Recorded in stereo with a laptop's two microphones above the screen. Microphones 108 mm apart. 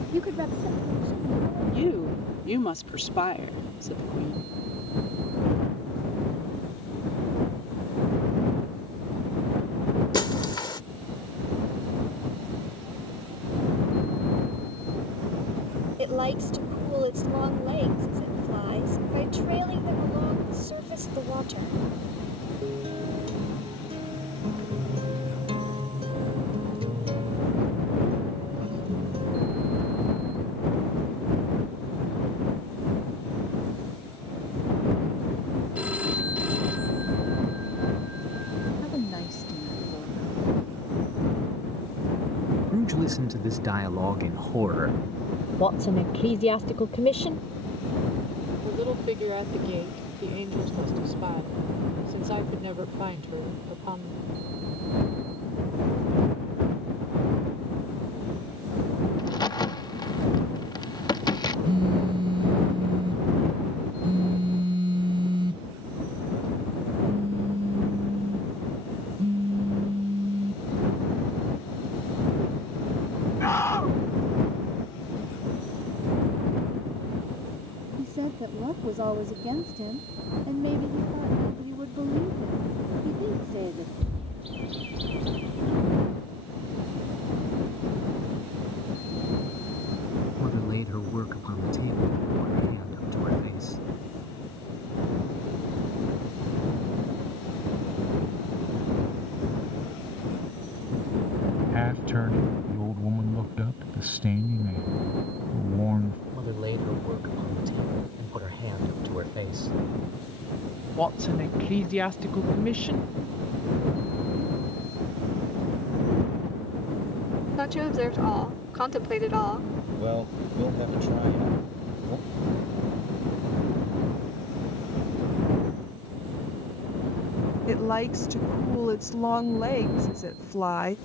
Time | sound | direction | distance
0.1 | a woman speaking | 25° right (ahead or behind) | ?
1.7 | a woman speaking | 75° left (ahead or behind) | ?
10.1 | breaking glass | 45° left (ahead or behind) | ?
16.0 | a woman speaking | 70° right (ahead or behind) | ?
22.6 | a guitar | 65° right (ahead or behind) | ?
35.8 | a phone ringing | 15° right (ahead or behind) | ?
38.8 | a woman speaking | 35° left (ahead or behind) | ?
42.7 | a man speaking | 35° right (ahead or behind) | ?
45.6 | a woman speaking | 75° left (ahead or behind) | ?
48.6 | a woman speaking | 65° right (ahead or behind) | ?
59.2 | a crack | 40° left (ahead or behind) | ?
61.6 | a phone buzzing | 50° right (ahead or behind) | ?
67.0 | a phone buzzing | 70° right (ahead or behind) | ?
73.4 | a scream | 25° left (ahead or behind) | ?
78.0 | a woman speaking | 65° right (ahead or behind) | ?
84.0 | a bird | 65° right (ahead or behind) | ?
90.4 | a man speaking | 35° left (ahead or behind) | ?
101.7 | a man speaking | 15° right (ahead or behind) | ?
106.3 | a man speaking | 45° right (ahead or behind) | ?
111.0 | a woman speaking | 10° left (ahead or behind) | ?
117.6 | a woman speaking | 5° right (ahead or behind) | ?
120.0 | a man speaking | 80° right | ?
127.7 | a woman speaking | 25° left (ahead or behind) | ?